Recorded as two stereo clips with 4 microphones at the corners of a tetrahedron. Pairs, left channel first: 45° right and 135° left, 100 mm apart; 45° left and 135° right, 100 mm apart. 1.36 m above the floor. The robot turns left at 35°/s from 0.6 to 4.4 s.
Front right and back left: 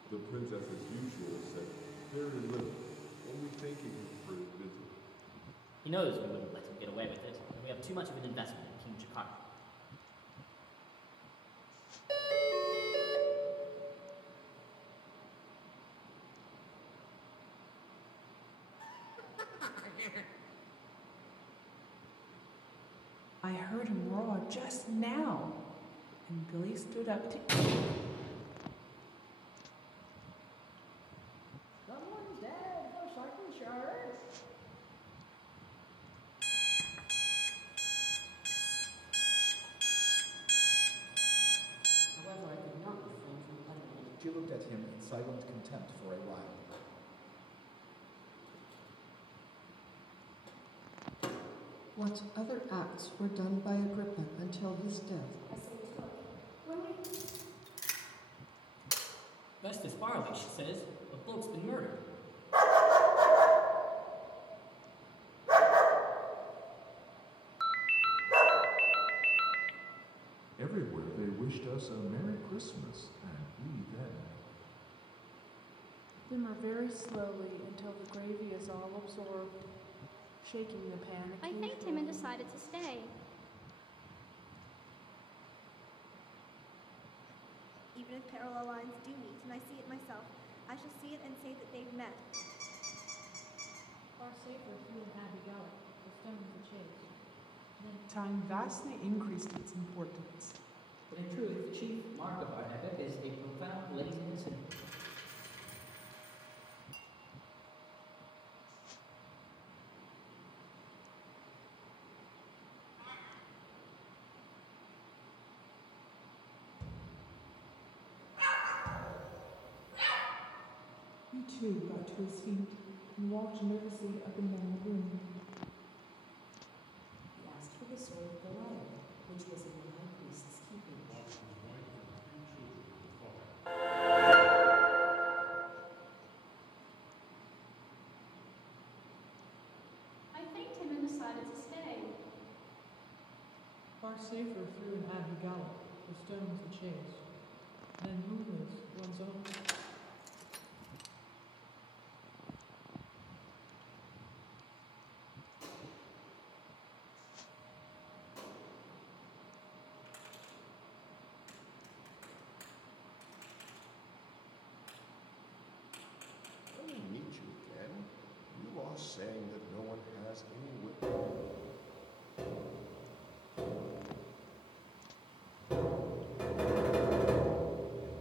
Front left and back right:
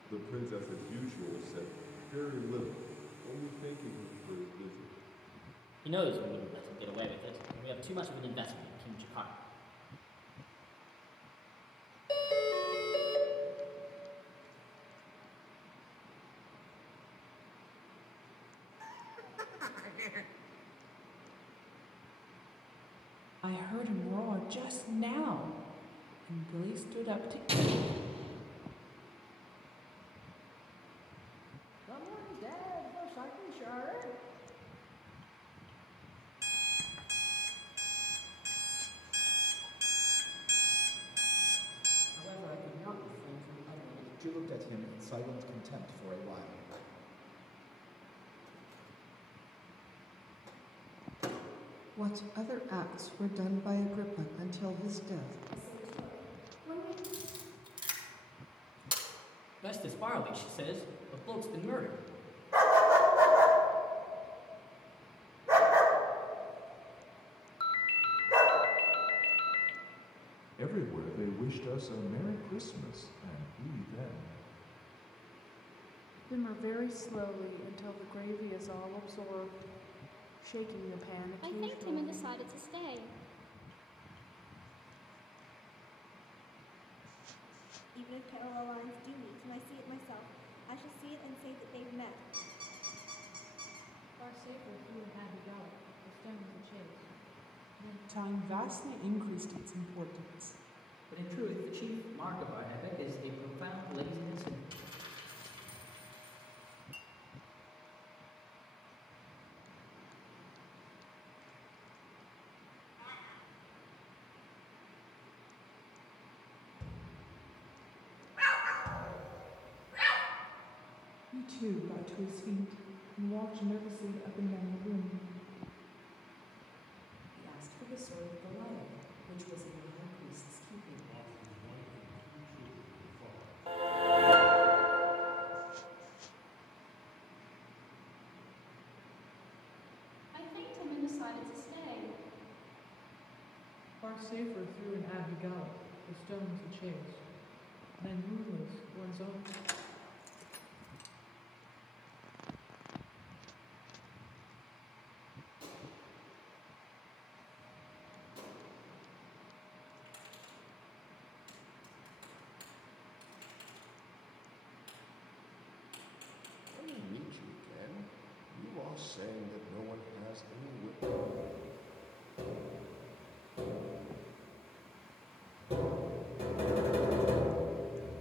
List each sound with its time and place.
0.1 s a man speaking: 20° right, 1.2 m; by 4.9 s 150° right, 1.2 m
5.8 s a man speaking: 95° right, 1.1 m
12.1 s a doorbell: 90° left, 1.2 m
18.8 s laughter: 75° right, 0.7 m
23.4 s a woman speaking: 100° right, 0.9 m
27.5 s an explosion: 115° right, 0.9 m
31.9 s a man speaking: 30° right, 0.7 m
36.4 s an alarm clock: 120° right, 0.8 m
42.2 s a woman speaking: 170° left, 1.8 m
44.2 s a man speaking: 175° left, 1.2 m
46.7 s a microwave: 75° right, 1.0 m
52.0 s a woman speaking: 75° right, 0.9 m
55.5 s a woman speaking: 165° right, 4 m
57.0 s a camera shutter: 95° right, 1.4 m
59.6 s a man speaking: 30° right, 1.1 m
62.5 s a dog barking: 170° left, 2.5 m
67.6 s a ringtone: 45° left, 0.5 m
70.6 s a man speaking: 95° left, 1.2 m
76.3 s a woman speaking: 95° left, 0.6 m
81.4 s a woman speaking: 145° right, 0.5 m
88.0 s a woman speaking: 50° left, 0.6 m
92.3 s a squeak: 105° right, 1.3 m
94.2 s a woman speaking: 175° left, 0.8 m
98.1 s a woman speaking: 145° right, 0.7 m
101.1 s a man speaking: 170° left, 2.5 m
104.7 s a dropped coin: 165° right, 2.5 m
106.9 s a clink: 160° left, 0.9 m
113.0 s a cat meowing: 105° left, 1.5 m
116.8 s a thud: 145° left, 1.5 m
118.4 s an explosion: 145° left, 3 m
121.3 s a woman speaking: 55° right, 1.1 m
127.4 s a woman speaking: 175° right, 2.5 m
131.1 s a man speaking: 105° right, 1.9 m
133.7 s a whoosh: 125° right, 0.8 m
140.3 s a woman speaking: 90° right, 3 m
144.0 s a woman speaking: 120° left, 1.6 m
149.4 s keys jangling: 50° left, 0.5 m
155.6 s a gunshot: 100° right, 3 m
160.1 s tapping: 165° right, 4.5 m
166.7 s a man speaking: 95° right, 0.9 m
171.0 s tapping: 145° right, 1.9 m